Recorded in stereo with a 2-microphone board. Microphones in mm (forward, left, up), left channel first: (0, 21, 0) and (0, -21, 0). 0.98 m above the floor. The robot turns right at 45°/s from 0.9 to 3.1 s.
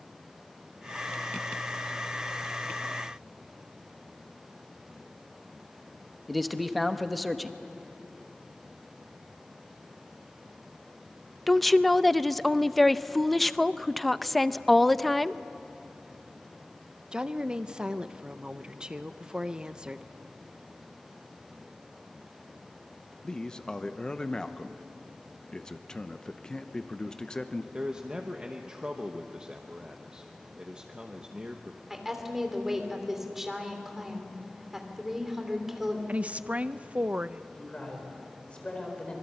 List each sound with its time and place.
6.3 s a man speaking: centre (ahead or behind), 1.0 m
11.5 s a woman speaking: centre (ahead or behind), 0.5 m
17.1 s a woman speaking: 20° right (ahead or behind), 0.7 m
23.2 s a man speaking: 20° left (ahead or behind), 0.8 m
27.7 s a man speaking: 25° right (ahead or behind), 1.0 m
31.9 s a woman speaking: 10° right (ahead or behind), 3 m
36.1 s a woman speaking: 30° right (ahead or behind), 0.6 m
37.5 s a man speaking: 25° left (ahead or behind), 4.5 m